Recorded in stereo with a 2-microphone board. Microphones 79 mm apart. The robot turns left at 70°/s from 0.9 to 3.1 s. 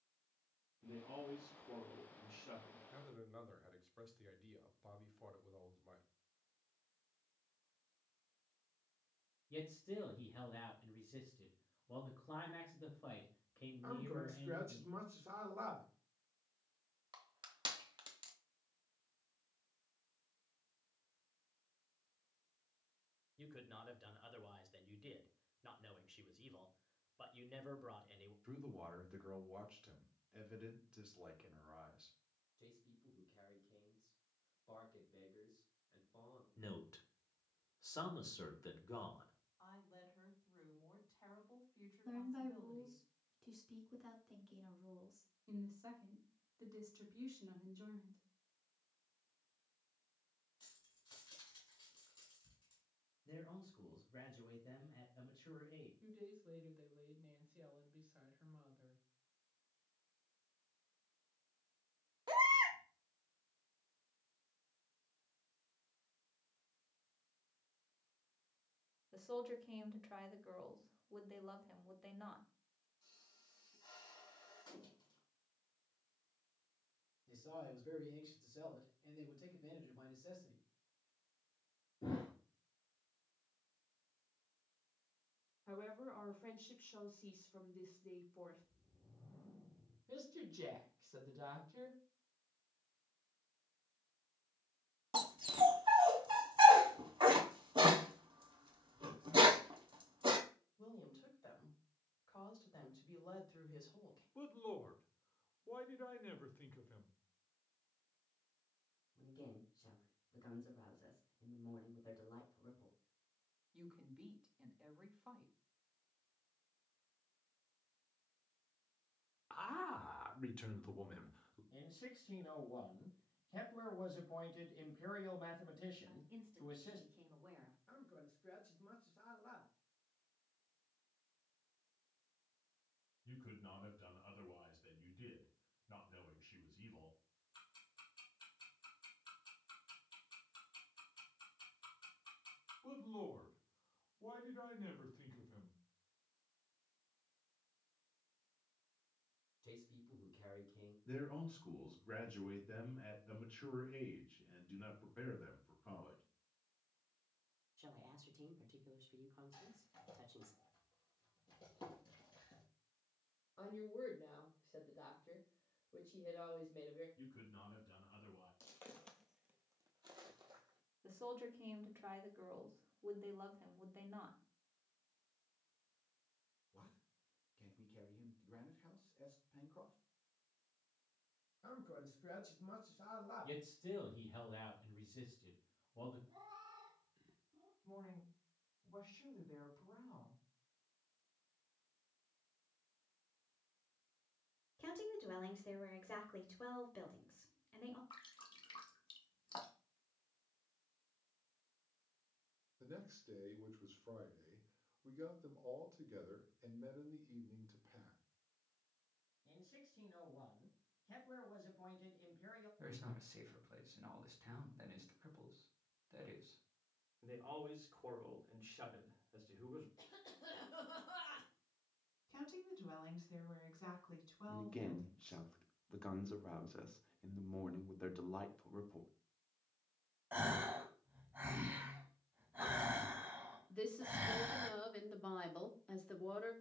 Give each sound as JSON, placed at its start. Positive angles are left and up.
{"t": 0.8, "sound": "a man speaking", "azimuth_deg": -120, "distance_m": 3.0}
{"t": 2.9, "sound": "a man speaking", "side_deg": 5, "distance_m": 0.8}
{"t": 9.5, "sound": "a man speaking", "side_deg": 35, "distance_m": 1.3}
{"t": 13.8, "sound": "a man speaking", "side_deg": -30, "distance_m": 1.4}
{"t": 17.1, "sound": "crushing", "side_deg": -70, "distance_m": 0.8}
{"t": 23.4, "sound": "a man speaking", "side_deg": -5, "distance_m": 0.7}
{"t": 28.4, "sound": "a man speaking", "side_deg": -10, "distance_m": 1.3}
{"t": 32.6, "sound": "a man speaking", "side_deg": 65, "distance_m": 2.5}
{"t": 36.6, "sound": "a man speaking", "side_deg": 45, "distance_m": 1.0}
{"t": 39.6, "sound": "a woman speaking", "side_deg": 55, "distance_m": 2.5}
{"t": 42.0, "sound": "a woman speaking", "side_deg": 0, "distance_m": 1.4}
{"t": 45.5, "sound": "a woman speaking", "side_deg": -45, "distance_m": 1.7}
{"t": 50.6, "sound": "keys jangling", "side_deg": 75, "distance_m": 2.5}
{"t": 53.2, "sound": "a man speaking", "side_deg": 60, "distance_m": 2.5}
{"t": 56.0, "sound": "a woman speaking", "side_deg": -15, "distance_m": 1.6}
{"t": 62.3, "sound": "a baby crying", "side_deg": -60, "distance_m": 0.8}
{"t": 69.1, "sound": "a woman speaking", "side_deg": 0, "distance_m": 0.8}
{"t": 73.0, "sound": "a pop", "side_deg": 70, "distance_m": 2.5}
{"t": 77.3, "sound": "a man speaking", "side_deg": 65, "distance_m": 3.5}
{"t": 82.0, "sound": "a thud", "side_deg": 70, "distance_m": 3.0}
{"t": 85.7, "sound": "a woman speaking", "side_deg": 25, "distance_m": 1.3}
{"t": 88.6, "sound": "a whoosh", "side_deg": 40, "distance_m": 1.7}
{"t": 90.1, "sound": "a woman speaking", "side_deg": -45, "distance_m": 1.2}
{"t": 95.1, "sound": "a dog barking", "side_deg": -80, "distance_m": 0.7}
{"t": 100.8, "sound": "a woman speaking", "side_deg": 60, "distance_m": 2.0}
{"t": 104.3, "sound": "a man speaking", "side_deg": 25, "distance_m": 0.8}
{"t": 109.2, "sound": "a man speaking", "side_deg": 75, "distance_m": 3.0}
{"t": 113.7, "sound": "a woman speaking", "side_deg": -10, "distance_m": 1.0}
{"t": 119.5, "sound": "a man speaking", "side_deg": 15, "distance_m": 0.7}
{"t": 121.7, "sound": "a man speaking", "side_deg": 70, "distance_m": 3.5}
{"t": 126.0, "sound": "a woman speaking", "side_deg": -25, "distance_m": 1.1}
{"t": 127.9, "sound": "a man speaking", "side_deg": 20, "distance_m": 1.1}
{"t": 133.2, "sound": "a man speaking", "side_deg": 60, "distance_m": 2.5}
{"t": 137.5, "sound": "ticking", "side_deg": 80, "distance_m": 3.0}
{"t": 142.8, "sound": "a man speaking", "side_deg": 75, "distance_m": 3.0}
{"t": 149.6, "sound": "a man speaking", "side_deg": 70, "distance_m": 3.5}
{"t": 151.1, "sound": "a man speaking", "side_deg": 20, "distance_m": 1.2}
{"t": 157.8, "sound": "a woman speaking", "side_deg": -40, "distance_m": 1.0}
{"t": 159.5, "sound": "a rattle", "side_deg": 75, "distance_m": 3.0}
{"t": 163.6, "sound": "a woman speaking", "side_deg": 40, "distance_m": 1.0}
{"t": 167.2, "sound": "a man speaking", "side_deg": 65, "distance_m": 3.0}
{"t": 168.6, "sound": "footsteps", "side_deg": 35, "distance_m": 1.0}
{"t": 171.0, "sound": "a woman speaking", "side_deg": -30, "distance_m": 1.1}
{"t": 176.7, "sound": "a man speaking", "side_deg": 25, "distance_m": 1.0}
{"t": 181.6, "sound": "a man speaking", "side_deg": 60, "distance_m": 3.0}
{"t": 183.4, "sound": "a man speaking", "side_deg": 60, "distance_m": 2.5}
{"t": 186.3, "sound": "a cat meowing", "side_deg": -70, "distance_m": 0.8}
{"t": 187.8, "sound": "a woman speaking", "side_deg": 70, "distance_m": 3.5}
{"t": 194.8, "sound": "a woman speaking", "side_deg": 30, "distance_m": 0.9}
{"t": 198.1, "sound": "dripping", "side_deg": 75, "distance_m": 0.9}
{"t": 202.8, "sound": "a man speaking", "side_deg": -35, "distance_m": 1.2}
{"t": 209.4, "sound": "a man speaking", "side_deg": 55, "distance_m": 2.5}
{"t": 212.8, "sound": "a man speaking", "side_deg": -35, "distance_m": 1.4}
{"t": 217.2, "sound": "a man speaking", "side_deg": -30, "distance_m": 1.3}
{"t": 220.0, "sound": "a cough", "side_deg": 55, "distance_m": 2.5}
{"t": 222.3, "sound": "a woman speaking", "side_deg": 65, "distance_m": 3.0}
{"t": 224.5, "sound": "a man speaking", "side_deg": 15, "distance_m": 0.7}
{"t": 230.3, "sound": "a gasp", "side_deg": -25, "distance_m": 0.6}
{"t": 233.7, "sound": "a woman speaking", "side_deg": 15, "distance_m": 0.8}